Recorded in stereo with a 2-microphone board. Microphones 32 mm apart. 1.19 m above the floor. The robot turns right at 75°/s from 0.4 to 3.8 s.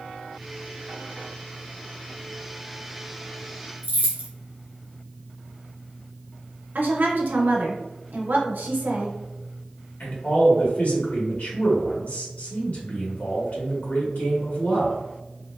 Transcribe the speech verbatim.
I shall have to tell Mother, and what will she say? And all of the physically mature ones seem to be involved in the great game of love.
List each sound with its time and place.
3.8 s keys jangling: 60° right (ahead or behind), 0.9 m
6.8 s a woman speaking: 85° right, 0.7 m
10.0 s a man speaking: 55° left (ahead or behind), 1.1 m